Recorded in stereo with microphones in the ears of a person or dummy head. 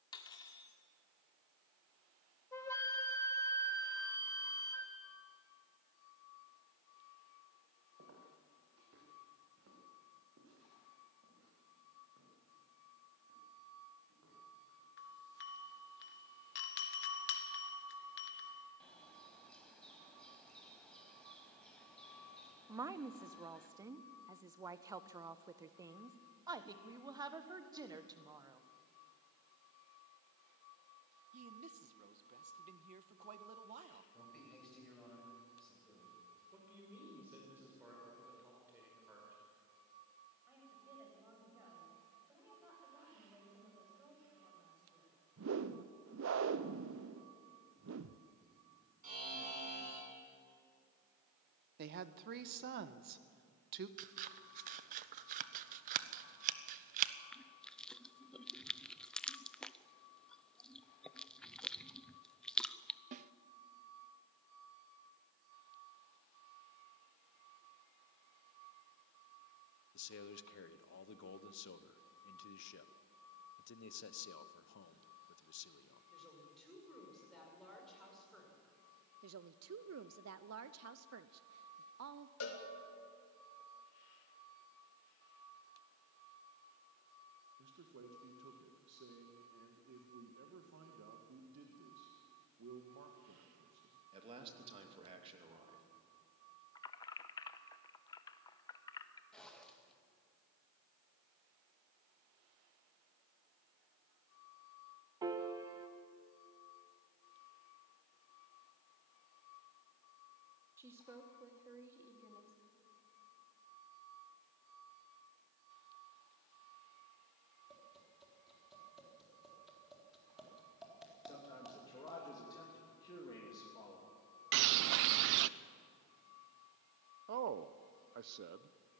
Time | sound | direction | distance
0.1 | cutlery clinking | 15° left (ahead or behind) | 2.0 m
2.5 | a flute | 25° left (ahead or behind) | 2.0 m
8.0 | footsteps | 65° right (ahead or behind) | 4 m
15.0 | a doorbell | 55° left (ahead or behind) | 2.5 m
18.8 | a bird | 10° left (ahead or behind) | 2.5 m
22.7 | a woman speaking | 10° right (ahead or behind) | 0.8 m
26.5 | a woman speaking | 10° right (ahead or behind) | 1.2 m
31.3 | a man speaking | 45° right (ahead or behind) | 0.8 m
34.1 | a man speaking | 5° right (ahead or behind) | 7.5 m
36.5 | a man speaking | 20° right (ahead or behind) | 5 m
40.5 | a woman speaking | 5° right (ahead or behind) | 8 m
45.4 | a whoosh | 60° right (ahead or behind) | 0.8 m
49.0 | a buzzer | 35° right (ahead or behind) | 7 m
51.8 | a woman speaking | 55° right (ahead or behind) | 0.8 m
54.0 | scissors | 50° right (ahead or behind) | 1.1 m
57.3 | crushing | 5° right (ahead or behind) | 0.5 m
63.1 | a snare drum | 50° right (ahead or behind) | 0.6 m
69.9 | a man speaking | 80° left | 1.0 m
76.1 | a woman speaking | 5° right (ahead or behind) | 6 m
79.2 | a woman speaking | 75° right (ahead or behind) | 0.7 m
82.4 | a cowbell | 75° left (ahead or behind) | 3.5 m
87.6 | a man speaking | 60° right (ahead or behind) | 1.6 m
94.1 | a man speaking | 40° right (ahead or behind) | 2.5 m
96.8 | keys jangling | 15° left (ahead or behind) | 0.7 m
99.3 | a zipper | 5° right (ahead or behind) | 2 m
105.2 | a piano | 15° right (ahead or behind) | 1.0 m
110.8 | a woman speaking | 25° right (ahead or behind) | 2.5 m
117.7 | tapping | 10° right (ahead or behind) | 3.5 m
121.2 | a man speaking | 10° left (ahead or behind) | 3 m
124.5 | a bird | 75° right (ahead or behind) | 0.6 m
127.3 | a man speaking | 50° right (ahead or behind) | 0.7 m